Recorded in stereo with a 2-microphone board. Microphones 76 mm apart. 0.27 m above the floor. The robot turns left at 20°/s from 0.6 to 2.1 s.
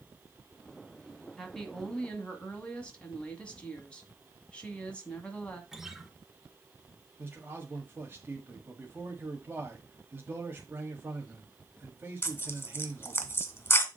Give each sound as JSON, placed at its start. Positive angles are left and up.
{"t": 1.4, "sound": "a woman speaking", "side_deg": 5, "distance_m": 1.8}
{"t": 5.7, "sound": "a guitar", "side_deg": -5, "distance_m": 0.8}
{"t": 7.2, "sound": "a man speaking", "side_deg": -30, "distance_m": 1.2}
{"t": 12.2, "sound": "tearing paper", "side_deg": 30, "distance_m": 1.3}